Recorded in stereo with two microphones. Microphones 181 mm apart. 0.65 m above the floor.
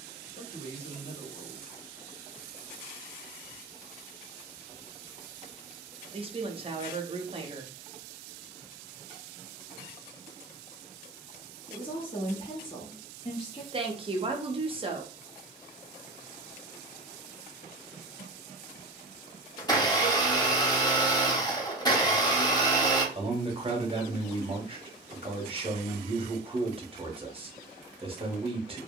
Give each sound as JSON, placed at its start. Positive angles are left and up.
{"t": 0.4, "sound": "a man speaking", "side_deg": 65, "distance_m": 1.7}
{"t": 6.1, "sound": "a man speaking", "side_deg": -30, "distance_m": 0.6}
{"t": 11.7, "sound": "a woman speaking", "side_deg": 30, "distance_m": 0.6}
{"t": 13.7, "sound": "a woman speaking", "side_deg": -30, "distance_m": 0.5}
{"t": 19.6, "sound": "a blender", "side_deg": 20, "distance_m": 0.7}
{"t": 23.1, "sound": "a man speaking", "side_deg": -30, "distance_m": 0.8}